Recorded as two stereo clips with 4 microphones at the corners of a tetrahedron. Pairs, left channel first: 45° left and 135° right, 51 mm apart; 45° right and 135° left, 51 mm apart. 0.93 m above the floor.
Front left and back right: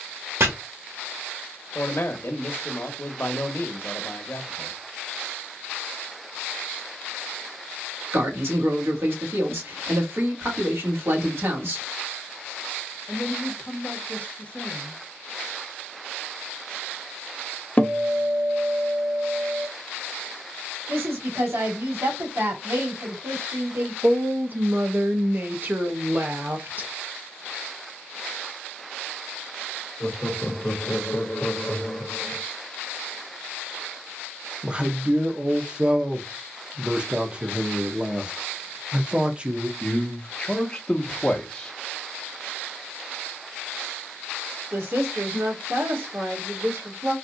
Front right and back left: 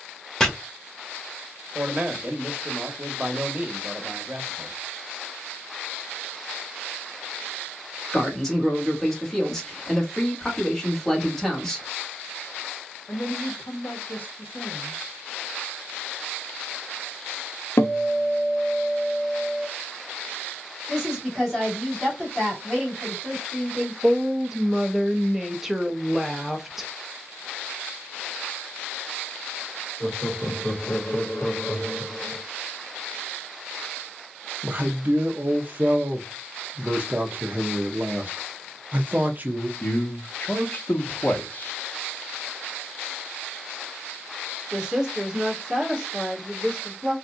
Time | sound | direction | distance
0.4 | chopping | 125° right | 1.6 m
1.8 | a man speaking | 80° left | 0.9 m
8.1 | a man speaking | 130° right | 1.8 m
13.1 | a woman speaking | 10° right | 1.1 m
17.8 | a guitar | 20° right | 0.6 m
20.9 | a woman speaking | 140° right | 3 m
24.0 | a woman speaking | 145° right | 0.8 m
30.0 | laughter | straight ahead | 0.9 m
34.6 | a man speaking | 165° left | 0.8 m
39.8 | a man speaking | 25° right | 1.2 m
44.7 | a woman speaking | 150° right | 2 m